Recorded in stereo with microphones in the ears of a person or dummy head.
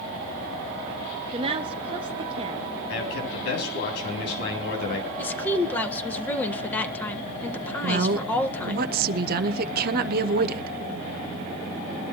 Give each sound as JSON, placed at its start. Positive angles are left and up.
{"t": 1.3, "sound": "a woman speaking", "side_deg": -30, "distance_m": 0.7}
{"t": 2.9, "sound": "a man speaking", "side_deg": 65, "distance_m": 9.0}
{"t": 5.2, "sound": "a woman speaking", "side_deg": 15, "distance_m": 1.6}
{"t": 7.8, "sound": "a woman speaking", "side_deg": -45, "distance_m": 0.9}